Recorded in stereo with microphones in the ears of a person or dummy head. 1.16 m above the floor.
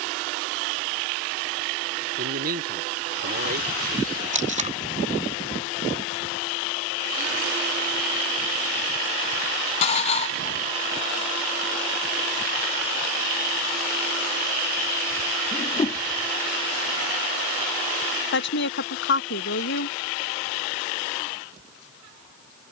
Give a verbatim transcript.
In the meantime, come on, eight. Fetch me a cup of coffee, will you?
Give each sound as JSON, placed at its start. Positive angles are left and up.
{"t": 2.2, "sound": "a man speaking", "side_deg": -40}
{"t": 4.3, "sound": "tape being pulled", "side_deg": -45}
{"t": 9.8, "sound": "dishes clattering", "side_deg": 45}
{"t": 15.5, "sound": "a whoosh", "side_deg": 35}
{"t": 18.3, "sound": "a woman speaking", "side_deg": 55}